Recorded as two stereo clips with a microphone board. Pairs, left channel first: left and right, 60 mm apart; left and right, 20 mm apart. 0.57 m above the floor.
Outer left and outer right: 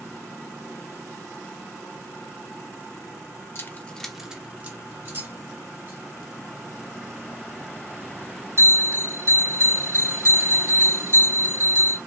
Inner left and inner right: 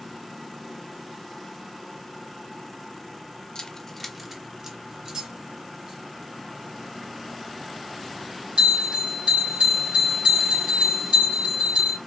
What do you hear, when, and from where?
3.5 s keys jangling: 40° left (ahead or behind), 0.6 m; by 6.0 s 45° right (ahead or behind), 1.8 m
8.6 s a bell: 50° right (ahead or behind), 2.5 m